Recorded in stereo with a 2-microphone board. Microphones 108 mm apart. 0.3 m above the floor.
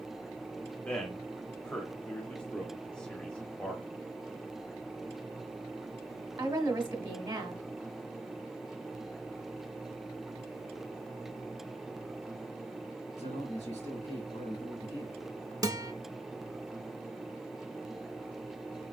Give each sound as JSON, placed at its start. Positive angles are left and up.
{"t": 0.8, "sound": "a man speaking", "side_deg": 10, "distance_m": 1.1}
{"t": 6.4, "sound": "a woman speaking", "side_deg": -25, "distance_m": 1.0}
{"t": 13.2, "sound": "a man speaking", "side_deg": 65, "distance_m": 2.5}
{"t": 15.6, "sound": "a guitar", "side_deg": -35, "distance_m": 0.6}